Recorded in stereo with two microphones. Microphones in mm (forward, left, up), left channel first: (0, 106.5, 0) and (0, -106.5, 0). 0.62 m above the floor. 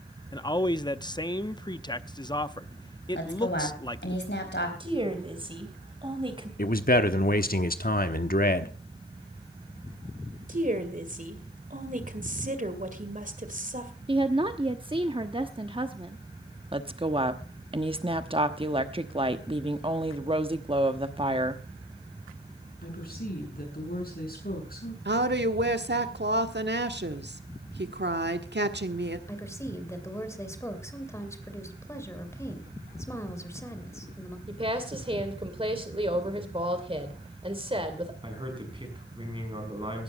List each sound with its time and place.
0.3 s a man speaking: 20° left (ahead or behind), 0.5 m
3.1 s a woman speaking: 60° left (ahead or behind), 4.5 m
4.8 s a woman speaking: 25° right (ahead or behind), 3 m
6.6 s a man speaking: 45° left (ahead or behind), 1.0 m
10.5 s a woman speaking: 40° right (ahead or behind), 2 m
14.1 s a woman speaking: 25° right (ahead or behind), 0.8 m
16.7 s a woman speaking: 25° right (ahead or behind), 1.0 m
22.8 s a woman speaking: 50° left (ahead or behind), 7.5 m
25.1 s a woman speaking: 60° right (ahead or behind), 1.2 m
29.3 s a woman speaking: 15° left (ahead or behind), 2.5 m
34.5 s a woman speaking: 25° right (ahead or behind), 2.5 m
38.2 s a man speaking: 25° right (ahead or behind), 5.5 m